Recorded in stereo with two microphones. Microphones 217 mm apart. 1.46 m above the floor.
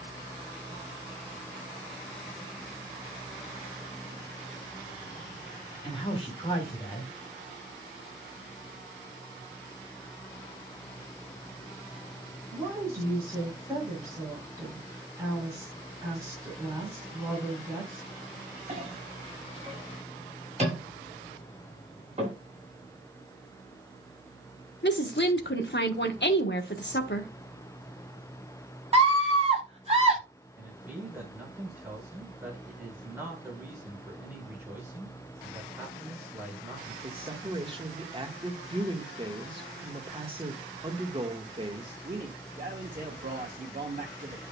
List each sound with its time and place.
5.8 s a man speaking: 25° left (ahead or behind), 4 m
12.5 s a woman speaking: 15° right (ahead or behind), 5.5 m
18.7 s a clink: 30° right (ahead or behind), 6 m
24.8 s a woman speaking: 55° left (ahead or behind), 1.2 m
28.9 s a scream: 30° right (ahead or behind), 4 m
30.6 s a man speaking: 10° right (ahead or behind), 6 m
37.0 s a man speaking: 25° right (ahead or behind), 1.5 m
42.0 s a man speaking: 35° right (ahead or behind), 1.4 m